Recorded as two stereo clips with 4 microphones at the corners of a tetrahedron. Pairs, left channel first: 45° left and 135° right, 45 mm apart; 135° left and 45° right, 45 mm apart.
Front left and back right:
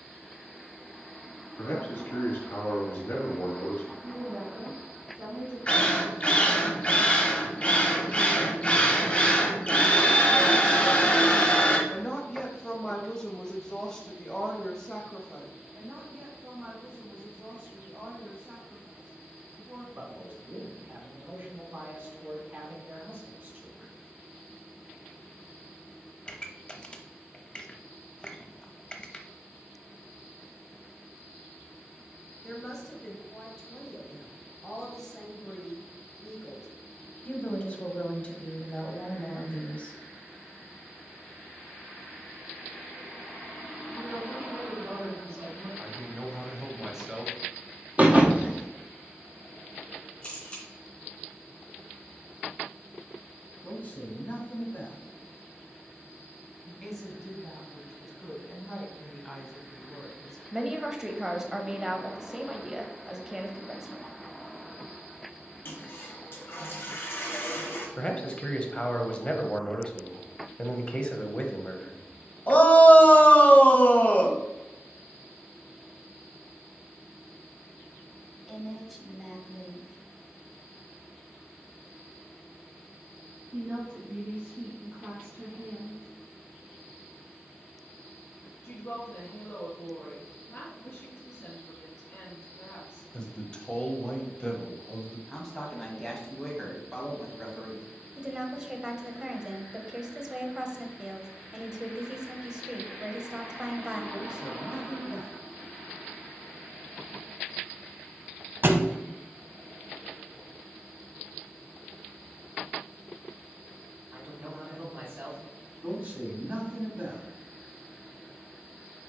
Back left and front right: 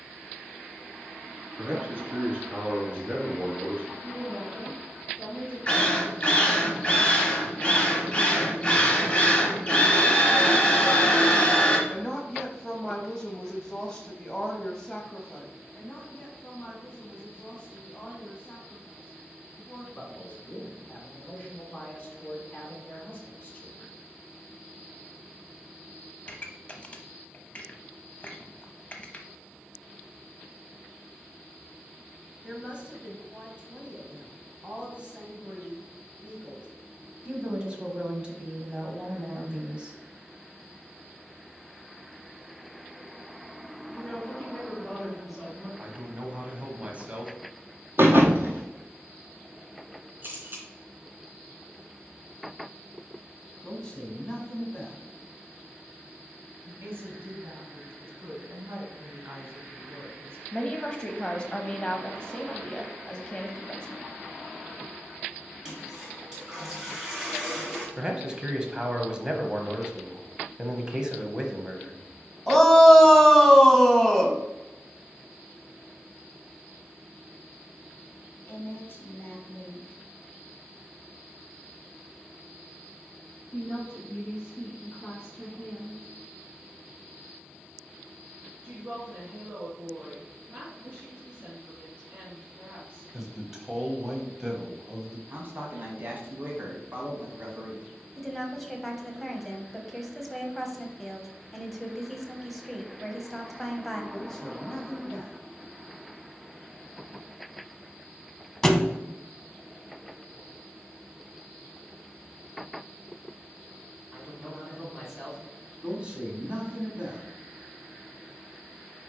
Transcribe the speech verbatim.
Perhaps his curious collar was never worn closely. And not yet from my bosom was exhausted the ardor of sacrifice. And not yet from my bosom was exhausted the ardor of sacrifice. But most women have an emotional bias toward having their husbands children. There must have been quite twenty of them, all of the same breed, eagles. Few villages were willing to be without one or more of these. You know, what kind of mother is like that? I don't know how to help myself. Don't say nothing about it. Asa did that which was good and right in the eyes of the Lord. Many of our streetcars are made out of the same idea as a can of condensed milk. Perhaps his curious power was never more noticeable than in the case of the Withan murder. Oh! Image magnate. He knelt at Beauty's feet and clasped her hands. She dwelt in a halo of glory, not wishing to descend from it, and perhaps as the tall white devil of the Comstock and I dashed into a herd, followed by the referee. He did not go straight back to the Clarendon, but pierced his way across Smithfield and into a busy, smoky street, where he stopped by and by. Don't say nothing about it. I don't know how to help myself. Don't say nothing about it.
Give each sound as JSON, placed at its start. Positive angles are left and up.
{"t": 1.6, "sound": "a man speaking", "azimuth_deg": 10, "distance_m": 3.0}
{"t": 4.0, "sound": "a woman speaking", "azimuth_deg": -175, "distance_m": 3.0}
{"t": 5.7, "sound": "a drill", "azimuth_deg": 85, "distance_m": 1.3}
{"t": 11.9, "sound": "a woman speaking", "azimuth_deg": 95, "distance_m": 1.0}
{"t": 15.7, "sound": "a woman speaking", "azimuth_deg": 180, "distance_m": 1.5}
{"t": 19.9, "sound": "a man speaking", "azimuth_deg": -170, "distance_m": 2.5}
{"t": 26.2, "sound": "a pop", "azimuth_deg": 100, "distance_m": 0.8}
{"t": 32.4, "sound": "a woman speaking", "azimuth_deg": -30, "distance_m": 1.7}
{"t": 37.2, "sound": "a woman speaking", "azimuth_deg": 5, "distance_m": 1.4}
{"t": 43.9, "sound": "a woman speaking", "azimuth_deg": -135, "distance_m": 3.0}
{"t": 45.8, "sound": "a man speaking", "azimuth_deg": -65, "distance_m": 1.1}
{"t": 48.0, "sound": "a thud", "azimuth_deg": -80, "distance_m": 1.2}
{"t": 50.2, "sound": "a camera shutter", "azimuth_deg": -20, "distance_m": 3.0}
{"t": 53.6, "sound": "a man speaking", "azimuth_deg": 75, "distance_m": 2.0}
{"t": 56.6, "sound": "a woman speaking", "azimuth_deg": -40, "distance_m": 1.9}
{"t": 60.5, "sound": "a woman speaking", "azimuth_deg": 170, "distance_m": 0.9}
{"t": 65.7, "sound": "a toilet flushing", "azimuth_deg": 30, "distance_m": 1.9}
{"t": 68.0, "sound": "a man speaking", "azimuth_deg": 5, "distance_m": 1.0}
{"t": 72.5, "sound": "a shout", "azimuth_deg": 55, "distance_m": 1.1}
{"t": 78.5, "sound": "a woman speaking", "azimuth_deg": 140, "distance_m": 1.6}
{"t": 83.5, "sound": "a woman speaking", "azimuth_deg": -150, "distance_m": 2.5}
{"t": 88.6, "sound": "a woman speaking", "azimuth_deg": 15, "distance_m": 2.5}
{"t": 93.1, "sound": "a man speaking", "azimuth_deg": 5, "distance_m": 1.0}
{"t": 95.3, "sound": "a man speaking", "azimuth_deg": -40, "distance_m": 1.4}
{"t": 98.2, "sound": "a woman speaking", "azimuth_deg": -135, "distance_m": 0.9}
{"t": 104.1, "sound": "a man speaking", "azimuth_deg": -165, "distance_m": 1.2}
{"t": 108.6, "sound": "a thud", "azimuth_deg": -145, "distance_m": 0.7}
{"t": 114.1, "sound": "a man speaking", "azimuth_deg": -125, "distance_m": 2.5}
{"t": 115.8, "sound": "a man speaking", "azimuth_deg": -100, "distance_m": 2.0}